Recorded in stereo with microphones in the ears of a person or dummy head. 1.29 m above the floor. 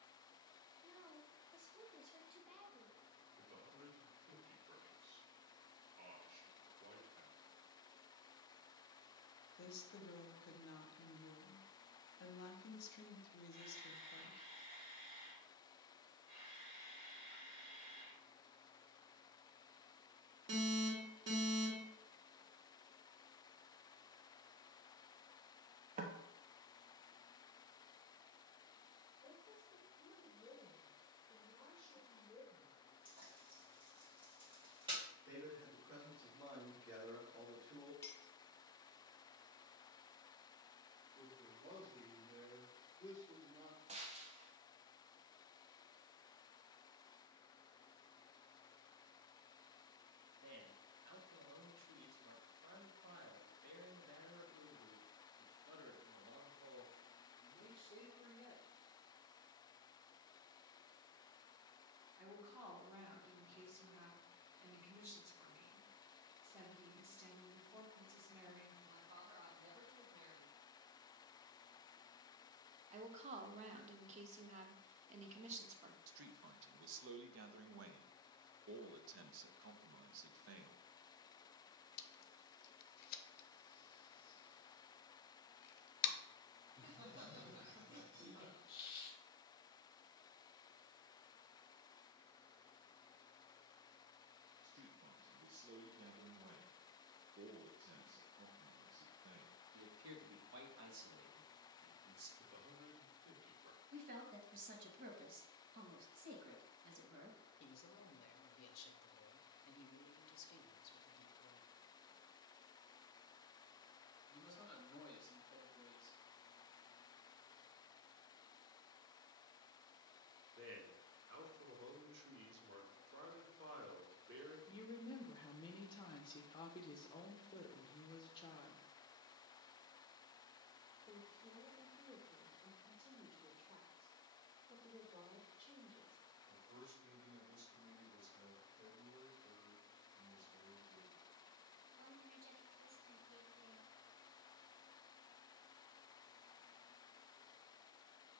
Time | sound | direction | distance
0.8 | a woman speaking | centre (ahead or behind) | 0.5 m
3.4 | a man speaking | 45° right (ahead or behind) | 1.7 m
9.6 | a woman speaking | 50° left (ahead or behind) | 0.8 m
13.5 | a camera shutter | 25° right (ahead or behind) | 2 m
20.5 | an alarm | 80° right | 1.2 m
26.0 | knocking | 40° right (ahead or behind) | 0.6 m
29.2 | a woman speaking | 20° left (ahead or behind) | 1.4 m
33.0 | frying | 25° right (ahead or behind) | 1.3 m
35.2 | a man speaking | 15° right (ahead or behind) | 2.0 m
38.0 | a clink | 15° left (ahead or behind) | 0.7 m
41.1 | a man speaking | 15° right (ahead or behind) | 2 m
43.9 | a gunshot | 35° right (ahead or behind) | 0.5 m
50.4 | a man speaking | 50° right (ahead or behind) | 1.3 m
57.4 | a man speaking | 10° right (ahead or behind) | 2.5 m
62.2 | a woman speaking | 10° right (ahead or behind) | 1.5 m
68.8 | a woman speaking | 25° right (ahead or behind) | 1.1 m
72.9 | a woman speaking | 40° right (ahead or behind) | 0.6 m
76.1 | a man speaking | 70° right (ahead or behind) | 0.6 m
82.0 | tape being pulled | 50° left (ahead or behind) | 0.6 m
86.7 | laughter | 15° right (ahead or behind) | 2.5 m
88.7 | a hiss | 25° left (ahead or behind) | 0.9 m
94.6 | a man speaking | 35° right (ahead or behind) | 0.7 m
99.7 | a man speaking | 75° right (ahead or behind) | 1.2 m
102.4 | a man speaking | 40° right (ahead or behind) | 1.6 m
103.9 | a woman speaking | 50° right (ahead or behind) | 1.2 m
107.6 | a man speaking | 50° left (ahead or behind) | 0.6 m
114.3 | a man speaking | 5° left (ahead or behind) | 2.5 m
120.6 | a man speaking | 70° right (ahead or behind) | 1.2 m
124.7 | a woman speaking | 25° left (ahead or behind) | 0.7 m
131.1 | a woman speaking | 25° right (ahead or behind) | 2 m
136.5 | a man speaking | 40° right (ahead or behind) | 1.9 m
142.0 | a woman speaking | 45° right (ahead or behind) | 0.9 m